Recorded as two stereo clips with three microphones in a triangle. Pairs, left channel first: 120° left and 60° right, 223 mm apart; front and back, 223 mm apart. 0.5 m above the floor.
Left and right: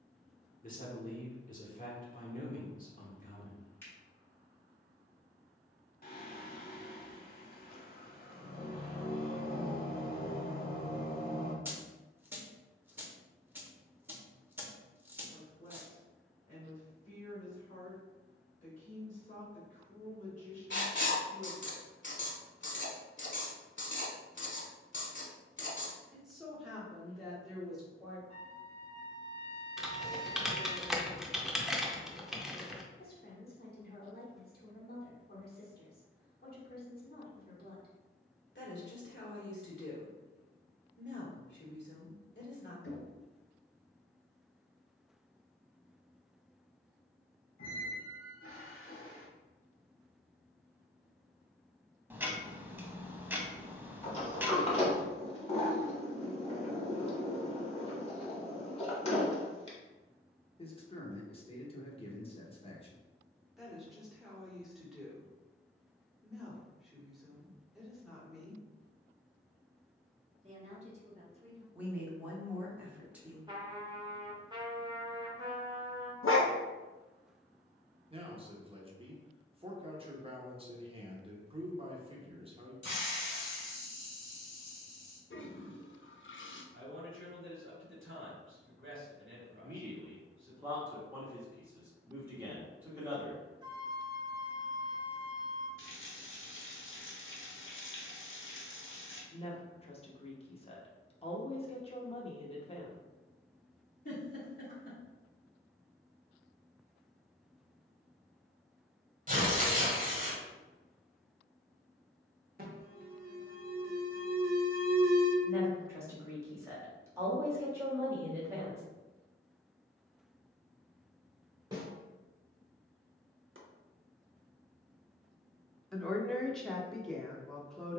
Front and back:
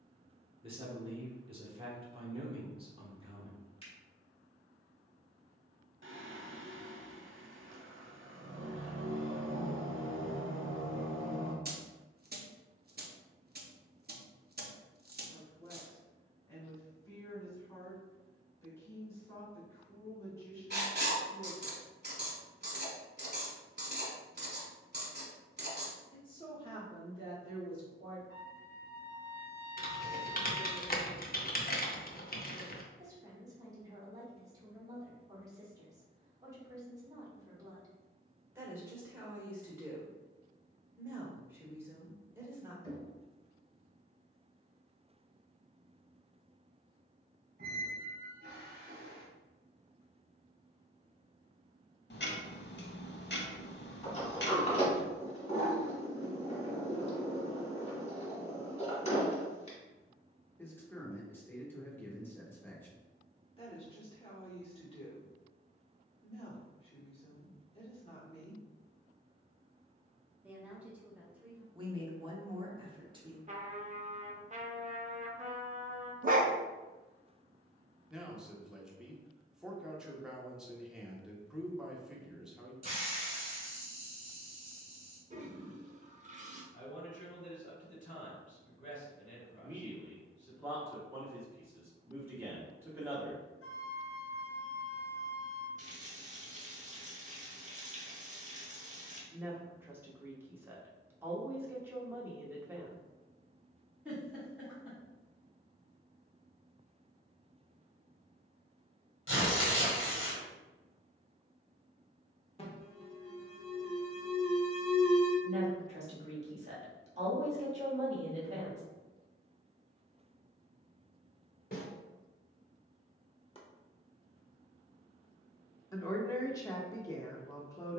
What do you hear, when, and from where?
0.6 s a man speaking: 135° left, 1.1 m
3.8 s a finger snap: 45° left, 1.2 m
6.0 s singing: 160° left, 0.6 m
11.7 s a dropped coin: 140° right, 0.6 m
15.3 s a woman speaking: 75° left, 2.0 m
20.7 s writing: 145° left, 0.8 m
26.1 s a woman speaking: 25° left, 1.4 m
28.3 s a trumpet: 115° right, 1.7 m
29.8 s typing on a keyboard: 30° left, 0.5 m
33.0 s a woman speaking: 115° left, 1.4 m
38.5 s a woman speaking: 105° left, 1.5 m
42.8 s knocking: 125° left, 1.6 m
47.6 s a squeak: 140° left, 1.1 m
52.1 s ticking: 20° left, 0.5 m
54.0 s a sliding door: 55° left, 1.2 m
60.6 s a man speaking: 75° left, 0.8 m
63.6 s a woman speaking: 25° left, 1.3 m
70.4 s a woman speaking: 100° right, 1.3 m
71.8 s a woman speaking: 135° right, 0.9 m
73.5 s a trumpet: 125° right, 0.6 m
76.2 s a dog barking: 135° left, 0.5 m
78.1 s a man speaking: 95° right, 0.7 m
82.8 s a hiss: 125° left, 1.9 m
85.3 s a toilet flushing: 130° left, 0.5 m
86.7 s a man speaking: 50° right, 1.7 m
89.6 s a man speaking: 125° right, 0.9 m
93.6 s a flute: 10° left, 0.7 m
95.8 s a running tap: 130° left, 0.8 m
99.3 s a woman speaking: 115° left, 0.7 m
104.0 s a giggle: 100° left, 1.5 m
109.3 s tearing paper: 10° right, 1.1 m
112.6 s an alarm: 50° right, 0.9 m
115.4 s a woman speaking: 130° right, 1.3 m
121.7 s a snare drum: 5° left, 1.2 m
123.5 s chopping: 65° right, 0.7 m
125.9 s a woman speaking: 35° left, 0.6 m